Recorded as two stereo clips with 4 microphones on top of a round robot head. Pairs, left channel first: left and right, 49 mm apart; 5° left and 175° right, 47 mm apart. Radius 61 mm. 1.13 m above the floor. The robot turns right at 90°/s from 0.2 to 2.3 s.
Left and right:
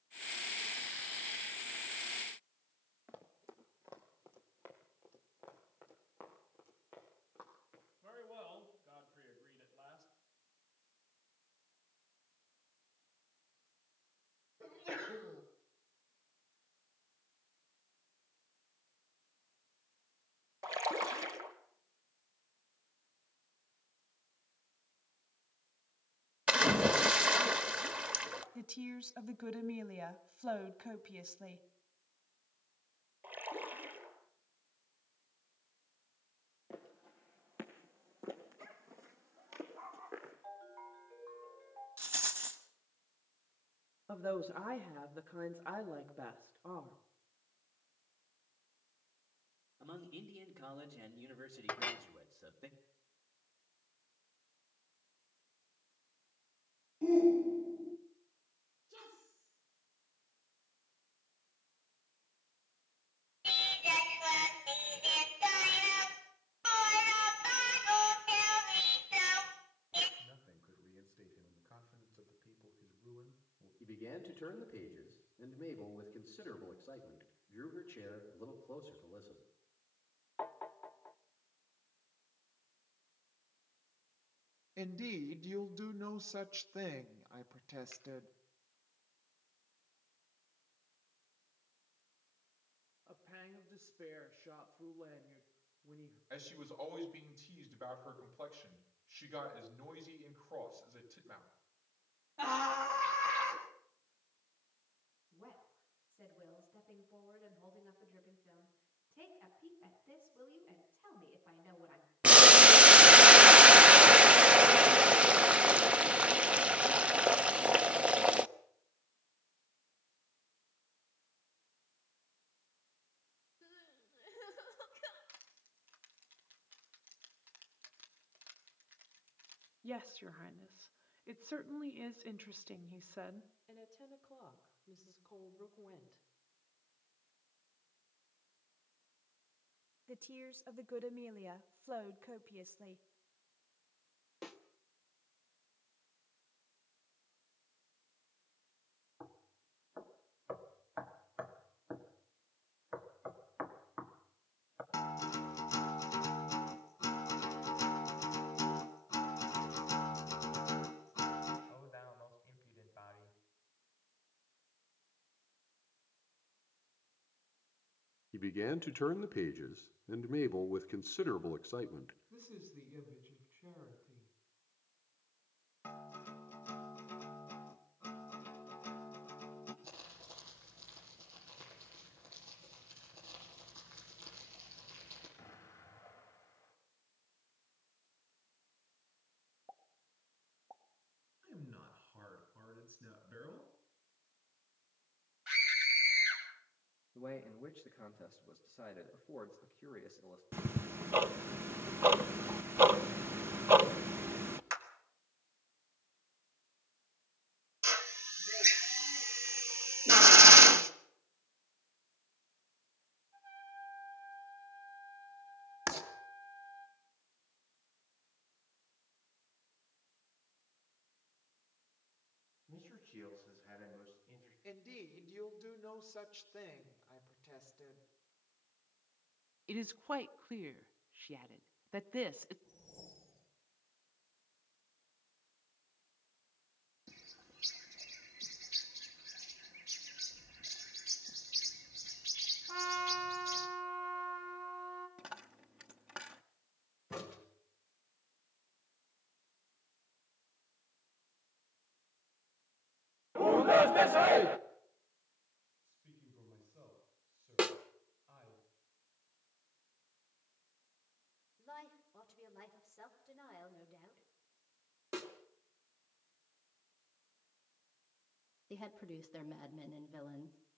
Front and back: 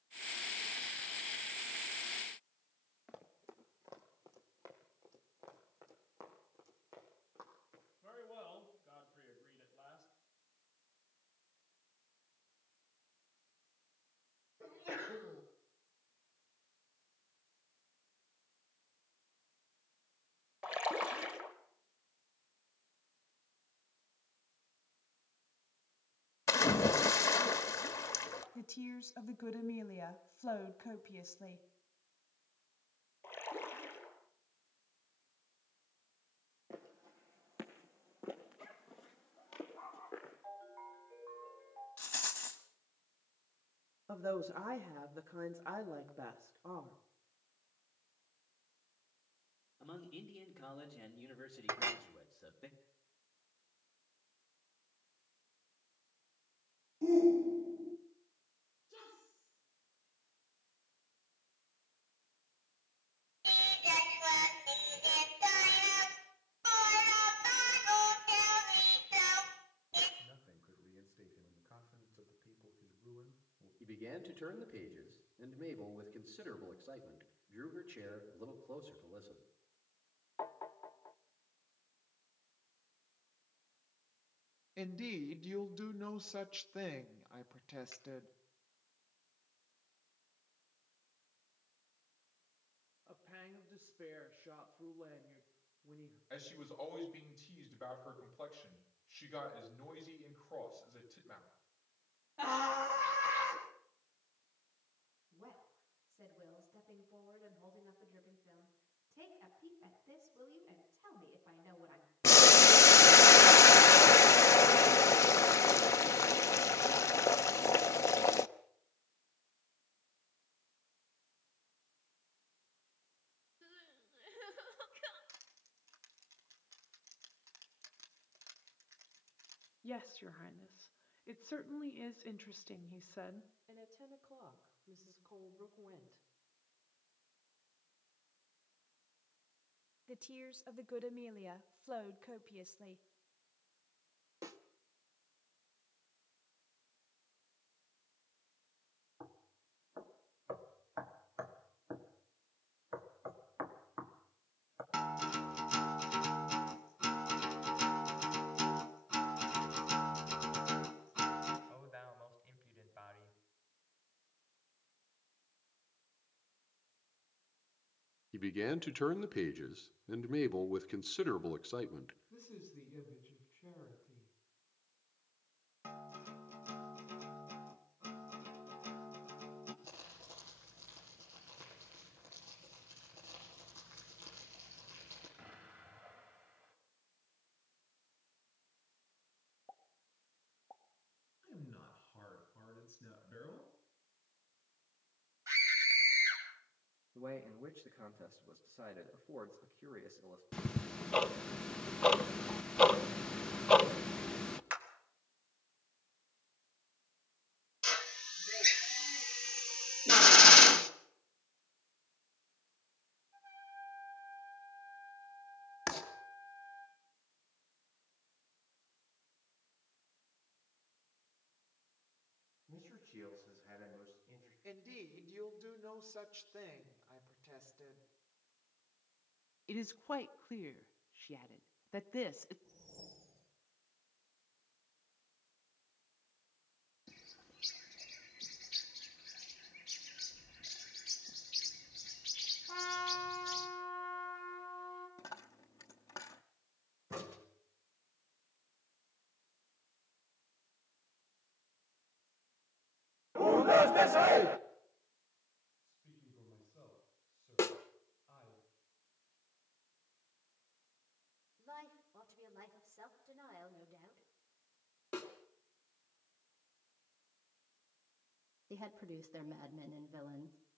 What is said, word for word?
Very well, Godfrey agreed at last. The tears of the good Amelia flowed copiously. Of those I have, the kinds I like best are among Indian college and university graduates of Nothing could reinstate him in the confidence of the people. His ruin. He began to turn the pages, and Mabel, with considerable excitement, drew her chair a little closer to listen. Indeed, you'll do no such thing, I protested. A pang of despair shot through Lanyard when he... As she was always being teased about her complexion, she got as noisy and cross as a titmouse. Ah! Well, said Will, stepping forward and holding up the dripping film, take a peep at this, will you, and tell me if I know what I'm... Yes, Your Highness. It certainly is interesting, he said. And at ten o'clock, Missus Colebrook went. The tears of the good Amelia flowed copiously. O thou most impudent body! He began to turn the pages, and Mabel, with considerable excitement. This is the image of charity. I am not hard-hearted, Snout Barrel. The way in which the contest was decided affords a curious illustration. Mister Shields has had a most interesting... Indeed, you'll do no such thing, I protested. It is quite clear, she added, that this is... Speaking for myself, sir, I... Life ought to be a life of self-denial, no doubt. They had produced their madmen and villains,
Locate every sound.
3.1 s running footsteps: 95° right, 1.1 m; by 7.9 s 150° right, 5.5 m
8.0 s a man speaking: 95° right, 7.5 m
14.6 s a sneeze: 125° right, 7 m
20.6 s a splash: 100° right, 1.6 m
26.5 s a splash: 25° right, 1.3 m
28.6 s a woman speaking: 30° right, 1.9 m
33.2 s a splash: 40° right, 4 m
36.7 s footsteps: 170° right, 2.5 m; by 40.3 s 55° right, 3.5 m
40.4 s a ringtone: 125° right, 6.5 m
42.0 s a rattle: 65° right, 1.2 m
44.1 s a woman speaking: 140° right, 2.5 m
49.8 s a man speaking: 75° right, 3.5 m
51.7 s a clink: 160° left, 0.7 m
57.0 s a shout: 155° right, 2.5 m
58.9 s a woman speaking: 75° right, 5 m
63.4 s singing: 165° right, 1.8 m
70.2 s a man speaking: 125° right, 4.5 m
73.8 s a man speaking: 150° left, 4.5 m
80.4 s tapping: 30° left, 0.6 m
84.8 s a woman speaking: 95° right, 1.4 m
87.9 s a finger snap: 160° right, 3 m
93.1 s a woman speaking: 120° right, 2.5 m
96.3 s a man speaking: 80° right, 6 m
102.4 s a scream: 120° right, 9 m
105.3 s a woman speaking: 145° right, 10 m
112.2 s boiling: 20° right, 0.6 m
123.6 s crying: 130° left, 1.7 m
125.3 s crushing: 145° right, 1.7 m
129.8 s a woman speaking: 45° right, 1.4 m
133.7 s a woman speaking: 175° right, 3.5 m
140.1 s a woman speaking: 115° right, 1.0 m
144.4 s a snare drum: 175° right, 1.0 m
149.2 s knocking: 150° right, 1.8 m
154.9 s a guitar: 120° left, 2 m
161.7 s a man speaking: 125° left, 4.5 m
168.3 s a man speaking: 90° left, 1.0 m
172.3 s a man speaking: 50° right, 6.5 m
175.8 s a guitar: 155° left, 1.3 m
179.8 s crumpling: 125° right, 8.5 m
185.4 s an explosion: 135° left, 3 m
189.7 s a pop: 60° right, 1.2 m
191.4 s a man speaking: 50° right, 6.5 m
195.5 s a scream: 160° right, 9.5 m
197.2 s a man speaking: 165° left, 1.8 m
200.5 s ticking: 65° right, 0.8 m
204.7 s a clap: 110° right, 1.8 m
207.8 s a drill: 65° right, 1.1 m
213.3 s a trumpet: 130° right, 4 m
215.9 s writing: 70° right, 3 m
222.7 s a man speaking: 135° right, 9.5 m
224.6 s a woman speaking: 170° left, 4.5 m
229.7 s a woman speaking: 40° right, 0.8 m
232.7 s a whoosh: 170° right, 3 m
237.1 s a bird: 75° right, 2.5 m
242.7 s a trumpet: 75° right, 3.5 m
245.2 s a dropped coin: 20° right, 0.8 m
247.1 s a crack: 170° right, 4.5 m
253.3 s a shout: 140° right, 1.0 m
255.8 s a man speaking: 60° right, 6.5 m
257.6 s a snare drum: 25° right, 1.2 m
261.6 s a woman speaking: 175° right, 4 m
265.1 s a snare drum: 60° right, 2.5 m
268.7 s a woman speaking: straight behind, 2 m